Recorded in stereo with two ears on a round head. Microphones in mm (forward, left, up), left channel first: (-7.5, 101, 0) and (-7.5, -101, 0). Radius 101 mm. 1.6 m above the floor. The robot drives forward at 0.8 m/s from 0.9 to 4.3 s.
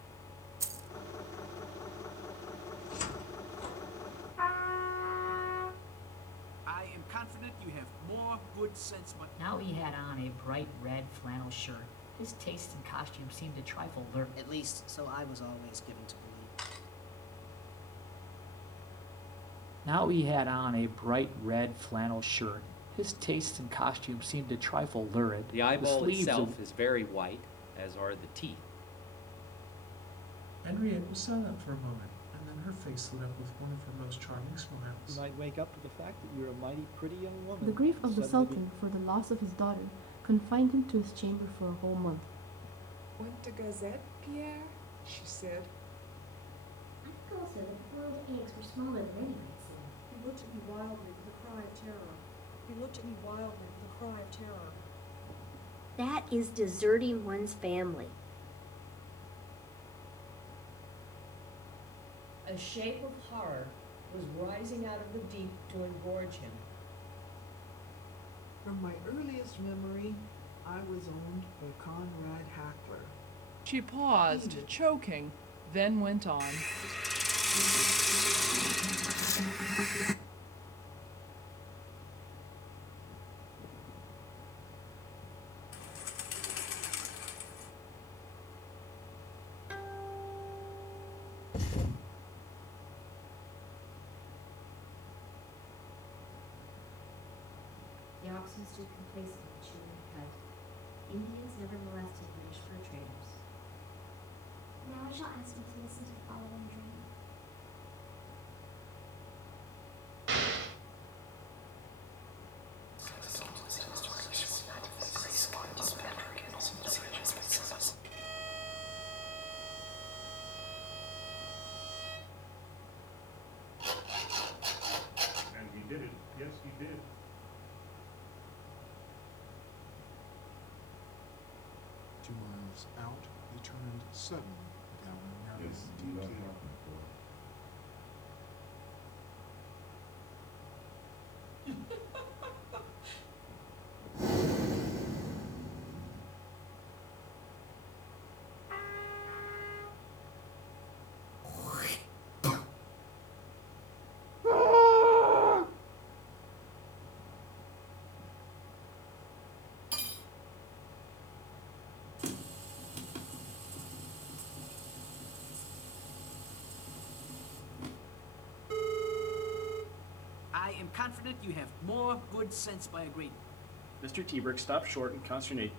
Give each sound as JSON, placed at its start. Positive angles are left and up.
{"t": 0.6, "sound": "keys jangling", "side_deg": -15, "distance_m": 0.6}
{"t": 2.7, "sound": "a cupboard door", "side_deg": 35, "distance_m": 1.3}
{"t": 4.4, "sound": "a trumpet", "side_deg": 10, "distance_m": 5.0}
{"t": 6.7, "sound": "a man speaking", "side_deg": -75, "distance_m": 0.9}
{"t": 9.4, "sound": "a man speaking", "side_deg": 80, "distance_m": 3.0}
{"t": 14.4, "sound": "a man speaking", "side_deg": 70, "distance_m": 1.5}
{"t": 16.6, "sound": "a camera shutter", "side_deg": 5, "distance_m": 3.5}
{"t": 19.9, "sound": "a man speaking", "side_deg": -20, "distance_m": 0.8}
{"t": 25.5, "sound": "a man speaking", "side_deg": 35, "distance_m": 1.1}
{"t": 30.6, "sound": "a woman speaking", "side_deg": -65, "distance_m": 2.5}
{"t": 35.1, "sound": "a man speaking", "side_deg": -30, "distance_m": 0.6}
{"t": 37.6, "sound": "a woman speaking", "side_deg": -70, "distance_m": 0.8}
{"t": 43.2, "sound": "a woman speaking", "side_deg": -40, "distance_m": 1.8}
{"t": 47.0, "sound": "a woman speaking", "side_deg": -55, "distance_m": 6.0}
{"t": 50.1, "sound": "a woman speaking", "side_deg": -15, "distance_m": 9.5}
{"t": 52.7, "sound": "a woman speaking", "side_deg": 30, "distance_m": 2.5}
{"t": 56.0, "sound": "a woman speaking", "side_deg": -5, "distance_m": 1.0}
{"t": 62.4, "sound": "a woman speaking", "side_deg": -35, "distance_m": 3.0}
{"t": 68.7, "sound": "a woman speaking", "side_deg": 70, "distance_m": 1.3}
{"t": 73.7, "sound": "a woman speaking", "side_deg": -35, "distance_m": 0.6}
{"t": 76.4, "sound": "a hiss", "side_deg": 0, "distance_m": 0.8}
{"t": 79.1, "sound": "tearing paper", "side_deg": 15, "distance_m": 0.6}
{"t": 85.7, "sound": "a bird", "side_deg": 65, "distance_m": 3.0}
{"t": 89.7, "sound": "a guitar", "side_deg": -5, "distance_m": 5.0}
{"t": 91.5, "sound": "a thud", "side_deg": 25, "distance_m": 4.0}
{"t": 98.2, "sound": "a woman speaking", "side_deg": -10, "distance_m": 8.5}
{"t": 104.8, "sound": "a woman speaking", "side_deg": -10, "distance_m": 5.0}
{"t": 110.3, "sound": "an explosion", "side_deg": -55, "distance_m": 3.0}
{"t": 113.0, "sound": "whispering", "side_deg": 10, "distance_m": 1.3}
{"t": 118.0, "sound": "a violin", "side_deg": -35, "distance_m": 3.0}
{"t": 123.8, "sound": "an alarm clock", "side_deg": -25, "distance_m": 6.0}
{"t": 125.5, "sound": "a man speaking", "side_deg": -15, "distance_m": 7.0}
{"t": 132.2, "sound": "a man speaking", "side_deg": 55, "distance_m": 1.4}
{"t": 135.6, "sound": "a man speaking", "side_deg": -25, "distance_m": 8.0}
{"t": 141.7, "sound": "a giggle", "side_deg": -25, "distance_m": 3.5}
{"t": 144.1, "sound": "breathing", "side_deg": -15, "distance_m": 6.5}
{"t": 148.7, "sound": "a trumpet", "side_deg": 30, "distance_m": 3.0}
{"t": 151.4, "sound": "throat clearing", "side_deg": 15, "distance_m": 6.0}
{"t": 154.4, "sound": "a scream", "side_deg": -30, "distance_m": 1.4}
{"t": 159.9, "sound": "cutlery clinking", "side_deg": -10, "distance_m": 1.8}
{"t": 162.2, "sound": "a running tap", "side_deg": -30, "distance_m": 2.0}
{"t": 168.7, "sound": "a phone ringing", "side_deg": -50, "distance_m": 1.5}
{"t": 170.5, "sound": "a man speaking", "side_deg": 70, "distance_m": 1.3}
{"t": 174.0, "sound": "a man speaking", "side_deg": -15, "distance_m": 1.5}